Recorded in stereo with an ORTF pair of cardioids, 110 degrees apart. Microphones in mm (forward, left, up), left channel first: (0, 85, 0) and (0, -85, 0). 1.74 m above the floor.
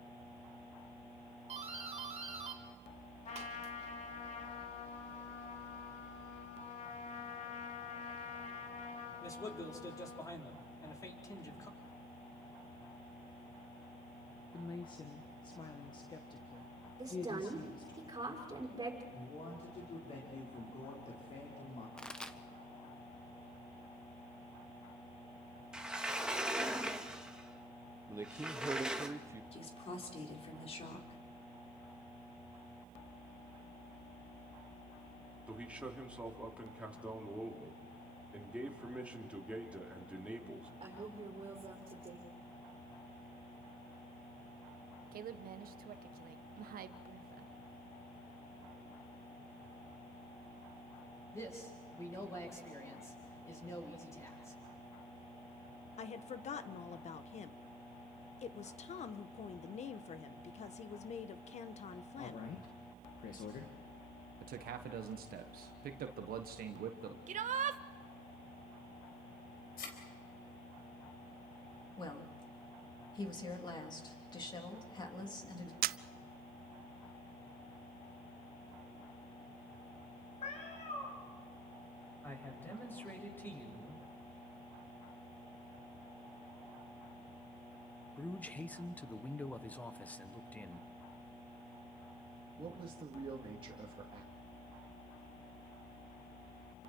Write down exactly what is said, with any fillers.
Miss Woodville stood just behind them, and a faint tinge of color. And Mason, smiling skeptically. This done, he coughed and begged. He wanted to prevent you from going to Phantom Mountain. Licking hereditary fever. She's prostrated from the shock. So he shut himself up in Castelnuovo and gave permission to Gaeta and to Naples. I hope your will's up today. Caleb managed to articulate, my Bertha. This, we know by experience, is no easy task. I had forgotten all about him. It was Tom who coined the name for him because he was made of Canton flint. All right. Press order. I took half a dozen steps, picked up the blood-stained whip that... Get off! Well, he was here at last, disheveled, hatless, and... A... I have demonstrated to you... Bruges hastened to the window of his office and looked in. What was the real nature of her act?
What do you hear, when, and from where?
1.5 s a doorbell: 40° right, 3 m
3.2 s a trumpet: 45° left, 3 m
9.2 s a man speaking: 20° left, 4.5 m
14.5 s a woman speaking: 25° left, 1.5 m
17.0 s a woman speaking: 25° right, 6.5 m
19.1 s a man speaking: 40° left, 5 m
22.0 s a pop: 5° left, 1.3 m
25.7 s a sliding door: 5° right, 2 m
28.1 s a man speaking: 15° right, 1.2 m
29.5 s a woman speaking: 35° left, 4 m
35.5 s a man speaking: 5° right, 3.5 m
40.8 s a woman speaking: 35° right, 5 m
45.1 s a woman speaking: 60° right, 1.5 m
51.3 s a man speaking: 15° left, 9 m
56.0 s a woman speaking: 45° left, 1.3 m
62.2 s a man speaking: 55° left, 2 m
64.4 s a man speaking: 60° right, 1.5 m
67.3 s a shout: 50° right, 0.8 m
69.8 s a thud: 65° left, 4.5 m
72.0 s a woman speaking: 25° left, 3.5 m
75.8 s a camera shutter: 60° right, 0.5 m
80.4 s a cat meowing: 45° left, 5.5 m
82.2 s a man speaking: 10° left, 7.5 m
88.2 s a man speaking: 10° left, 1.4 m
92.6 s a man speaking: 30° right, 2.5 m